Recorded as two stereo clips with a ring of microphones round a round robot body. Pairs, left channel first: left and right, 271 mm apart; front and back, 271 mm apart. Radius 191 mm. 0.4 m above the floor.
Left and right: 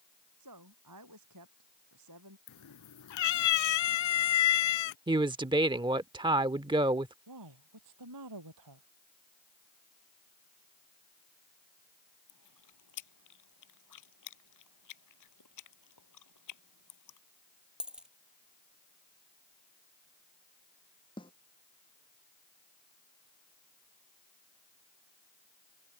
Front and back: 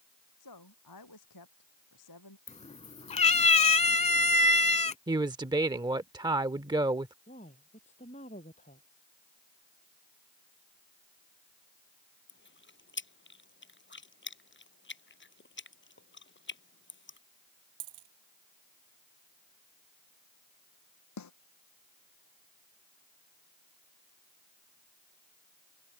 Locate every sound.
0.4 s a woman speaking: 40° right
2.5 s a cat meowing: 70° left
5.1 s a man speaking: 130° right
7.3 s a woman speaking: 75° right
12.3 s chewing: 45° left
17.8 s a dropped coin: 175° right
21.2 s a snare drum: 10° left